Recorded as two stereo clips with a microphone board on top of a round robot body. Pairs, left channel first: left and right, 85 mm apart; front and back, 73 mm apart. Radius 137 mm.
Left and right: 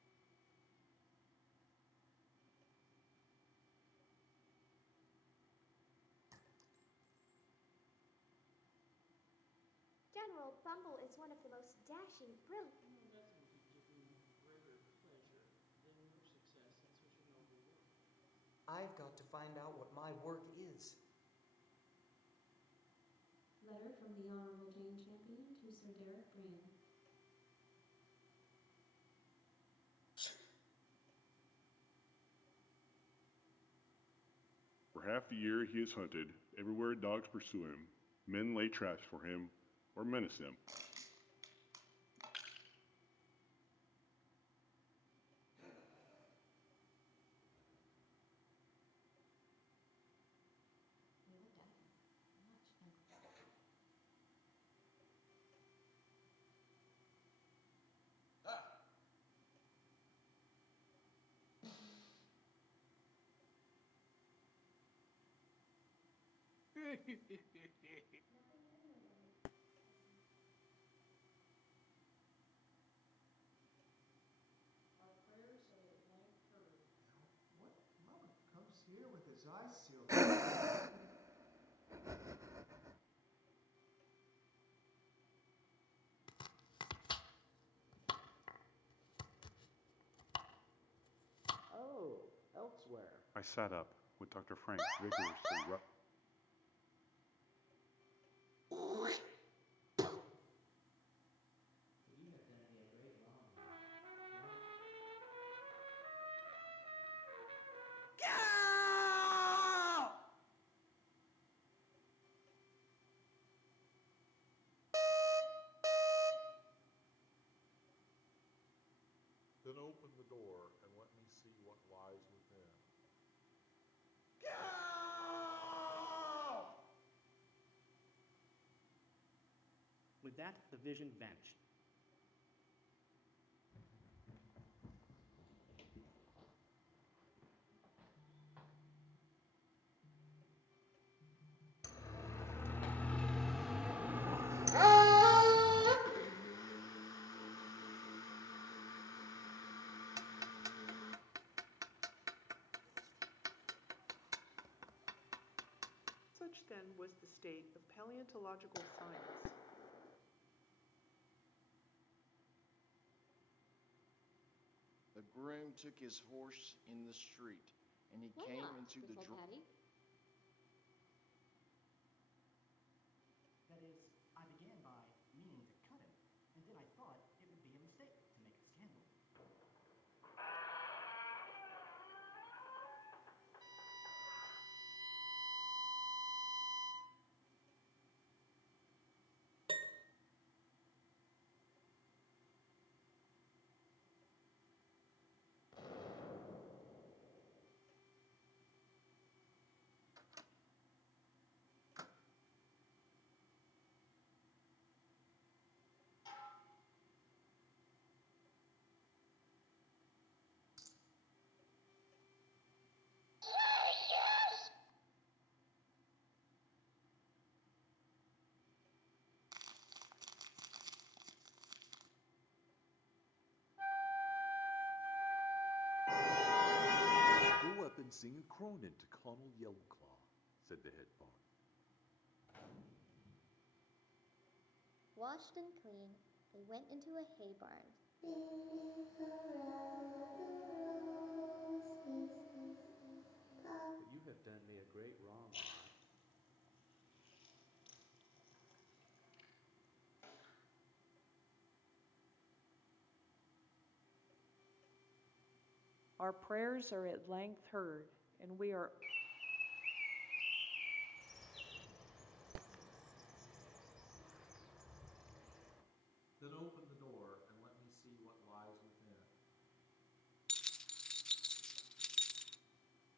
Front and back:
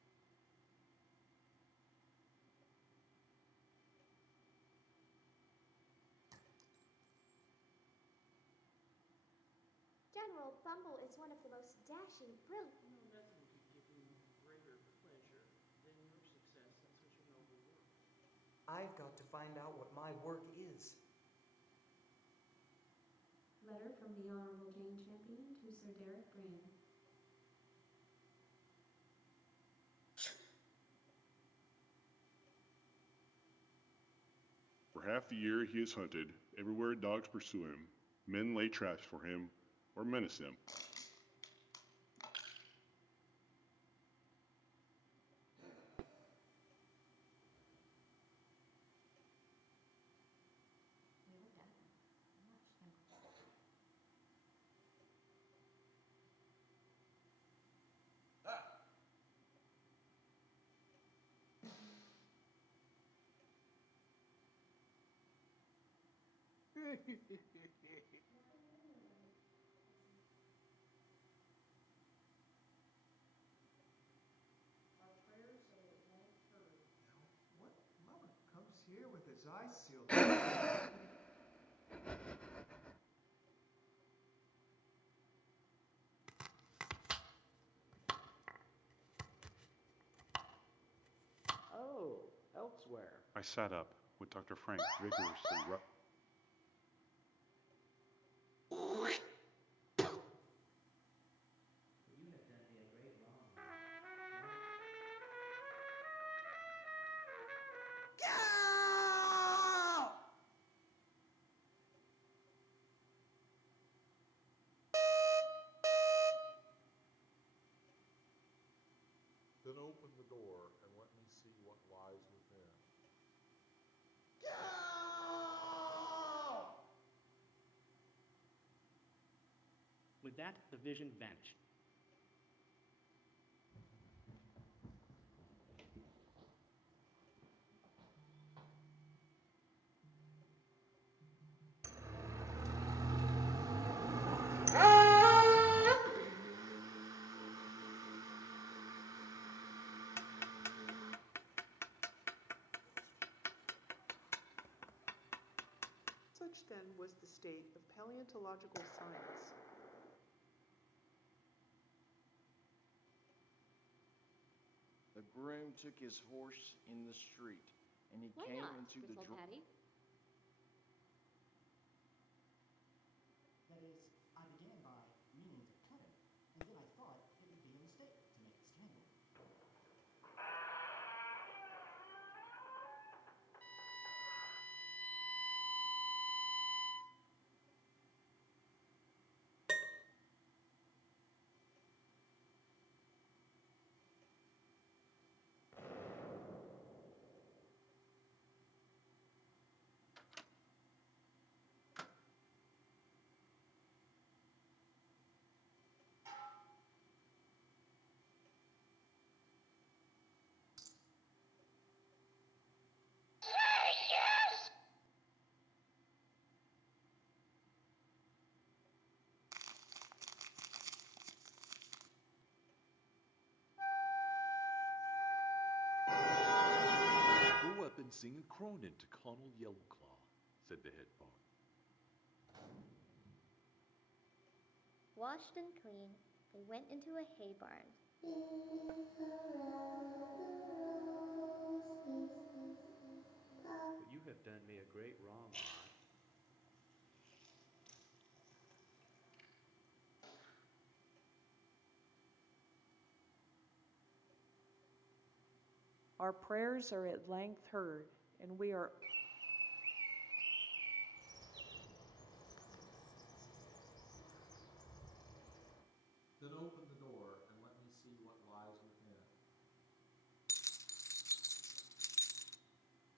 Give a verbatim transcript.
General Bumble is one of the most dashing, brilliant... Well, nothing could give me greater pleasure than your success in such a noble work. I've got to find out what my work is. Letter from the Honorable Jane Champion to Sir Derek Green. For half a year he is hunted. Everywhere dogs pursue him. Men lay traps for him or menace him. What monk comes here with his eyes sealed? Oh, elsewhere. I sat up with Doctor Frank vigorously rubbing. Then open the door and let me see what lies within. Go! With that, the vision vanished. Such then was the state of paleontological science. The groom took his horse in the street, and he Why came not? into the dr- Daddy. That is, I began by meaning to cut him, and then I thought it would be a mistake to make a scandal. Go up and sing a cronin to Connell Yellowclaw, said the head bard. Washed and clean, they went into a hay barn. But you have done me a great wrong, Lot. Our prayers are at length heard, and we are... Then open the door and let me see what lies within.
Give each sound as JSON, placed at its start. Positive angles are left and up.
{"t": 6.3, "sound": "a clink", "azimuth_deg": -145, "distance_m": 3.0}
{"t": 10.1, "sound": "a woman speaking", "azimuth_deg": 35, "distance_m": 2.5}
{"t": 12.8, "sound": "a woman speaking", "azimuth_deg": -60, "distance_m": 7.5}
{"t": 18.7, "sound": "a man speaking", "azimuth_deg": 50, "distance_m": 3.0}
{"t": 23.6, "sound": "a woman speaking", "azimuth_deg": 75, "distance_m": 6.5}
{"t": 30.2, "sound": "a sneeze", "azimuth_deg": 75, "distance_m": 4.0}
{"t": 35.0, "sound": "a man speaking", "azimuth_deg": 105, "distance_m": 0.9}
{"t": 40.7, "sound": "crushing", "azimuth_deg": -40, "distance_m": 2.5}
{"t": 42.3, "sound": "crushing", "azimuth_deg": 180, "distance_m": 9.0}
{"t": 45.5, "sound": "breathing", "azimuth_deg": 175, "distance_m": 5.5}
{"t": 51.3, "sound": "a woman speaking", "azimuth_deg": 120, "distance_m": 4.0}
{"t": 53.1, "sound": "tearing paper", "azimuth_deg": -175, "distance_m": 5.5}
{"t": 58.4, "sound": "a shout", "azimuth_deg": 125, "distance_m": 4.0}
{"t": 61.6, "sound": "a snare drum", "azimuth_deg": 55, "distance_m": 7.5}
{"t": 66.8, "sound": "laughter", "azimuth_deg": 0, "distance_m": 1.0}
{"t": 68.3, "sound": "a woman speaking", "azimuth_deg": 10, "distance_m": 9.0}
{"t": 75.0, "sound": "a woman speaking", "azimuth_deg": 60, "distance_m": 9.0}
{"t": 77.0, "sound": "a man speaking", "azimuth_deg": -50, "distance_m": 5.5}
{"t": 80.1, "sound": "breathing", "azimuth_deg": -65, "distance_m": 0.9}
{"t": 86.3, "sound": "chopping", "azimuth_deg": 105, "distance_m": 1.2}
{"t": 91.7, "sound": "a man speaking", "azimuth_deg": -75, "distance_m": 1.4}
{"t": 93.3, "sound": "a man speaking", "azimuth_deg": 100, "distance_m": 0.8}
{"t": 94.8, "sound": "an alarm", "azimuth_deg": -5, "distance_m": 1.5}
{"t": 98.7, "sound": "throat clearing", "azimuth_deg": -85, "distance_m": 1.8}
{"t": 102.1, "sound": "a man speaking", "azimuth_deg": 90, "distance_m": 8.0}
{"t": 103.6, "sound": "a trumpet", "azimuth_deg": -95, "distance_m": 1.5}
{"t": 108.2, "sound": "a scream", "azimuth_deg": 35, "distance_m": 1.3}
{"t": 114.9, "sound": "an alarm", "azimuth_deg": -135, "distance_m": 1.8}
{"t": 119.6, "sound": "a man speaking", "azimuth_deg": 40, "distance_m": 1.8}
{"t": 124.4, "sound": "a scream", "azimuth_deg": 30, "distance_m": 2.0}
{"t": 130.2, "sound": "a man speaking", "azimuth_deg": -55, "distance_m": 1.6}
{"t": 133.7, "sound": "running footsteps", "azimuth_deg": 30, "distance_m": 3.0}
{"t": 138.0, "sound": "a phone buzzing", "azimuth_deg": 105, "distance_m": 4.5}
{"t": 141.8, "sound": "a siren", "azimuth_deg": 135, "distance_m": 3.5}
{"t": 146.1, "sound": "a blender", "azimuth_deg": 140, "distance_m": 1.4}
{"t": 150.2, "sound": "ticking", "azimuth_deg": -50, "distance_m": 0.9}
{"t": 156.3, "sound": "a woman speaking", "azimuth_deg": 30, "distance_m": 1.8}
{"t": 158.8, "sound": "a gunshot", "azimuth_deg": 50, "distance_m": 1.7}
{"t": 165.2, "sound": "a man speaking", "azimuth_deg": -25, "distance_m": 1.2}
{"t": 168.4, "sound": "a woman speaking", "azimuth_deg": 105, "distance_m": 1.4}
{"t": 173.7, "sound": "a man speaking", "azimuth_deg": 20, "distance_m": 3.5}
{"t": 179.3, "sound": "a squeak", "azimuth_deg": 50, "distance_m": 1.7}
{"t": 183.6, "sound": "a violin", "azimuth_deg": -65, "distance_m": 0.9}
{"t": 189.7, "sound": "a piano", "azimuth_deg": -100, "distance_m": 0.9}
{"t": 195.7, "sound": "an explosion", "azimuth_deg": 60, "distance_m": 3.5}
{"t": 200.2, "sound": "a microwave", "azimuth_deg": -90, "distance_m": 1.1}
{"t": 206.2, "sound": "dishes clattering", "azimuth_deg": 125, "distance_m": 9.0}
{"t": 210.8, "sound": "a dropped coin", "azimuth_deg": -140, "distance_m": 2.0}
{"t": 213.4, "sound": "a scream", "azimuth_deg": -80, "distance_m": 2.0}
{"t": 219.5, "sound": "crumpling", "azimuth_deg": -135, "distance_m": 0.6}
{"t": 223.8, "sound": "a flute", "azimuth_deg": -25, "distance_m": 0.7}
{"t": 226.1, "sound": "a car horn", "azimuth_deg": 25, "distance_m": 7.0}
{"t": 227.6, "sound": "a man speaking", "azimuth_deg": 75, "distance_m": 1.0}
{"t": 232.4, "sound": "a gunshot", "azimuth_deg": 160, "distance_m": 3.5}
{"t": 235.2, "sound": "a woman speaking", "azimuth_deg": -65, "distance_m": 1.4}
{"t": 238.2, "sound": "singing", "azimuth_deg": 35, "distance_m": 6.5}
{"t": 244.0, "sound": "a man speaking", "azimuth_deg": -115, "distance_m": 1.6}
{"t": 245.5, "sound": "a splash", "azimuth_deg": 80, "distance_m": 5.0}
{"t": 250.2, "sound": "a snare drum", "azimuth_deg": 30, "distance_m": 3.5}
{"t": 256.2, "sound": "a woman speaking", "azimuth_deg": -145, "distance_m": 1.0}
{"t": 259.0, "sound": "a bird", "azimuth_deg": 180, "distance_m": 1.5}
{"t": 261.2, "sound": "a bird", "azimuth_deg": -5, "distance_m": 2.5}
{"t": 266.4, "sound": "a man speaking", "azimuth_deg": 30, "distance_m": 4.5}
{"t": 270.5, "sound": "keys jangling", "azimuth_deg": 10, "distance_m": 0.9}